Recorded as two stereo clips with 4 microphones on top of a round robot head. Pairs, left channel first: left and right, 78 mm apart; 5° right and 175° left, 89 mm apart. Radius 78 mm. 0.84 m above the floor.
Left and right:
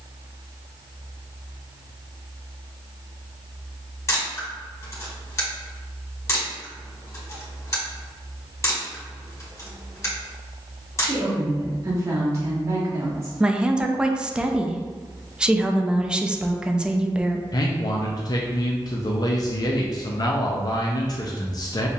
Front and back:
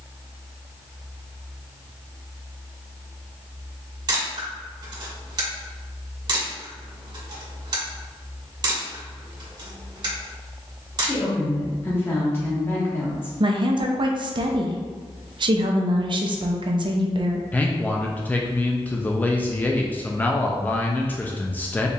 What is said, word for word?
She opened it and found ten banknotes. My hands are quite steady. She held them out as she spoke, and Sadie Bear. Hank wanted to take me into the Lazy Eight, so now I'll buy an interest instead.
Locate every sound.
4.1 s a camera shutter: 140° left, 1.8 m
11.0 s a woman speaking: 60° right, 1.3 m
13.4 s a woman speaking: 165° right, 0.6 m
17.5 s a man speaking: 65° left, 0.5 m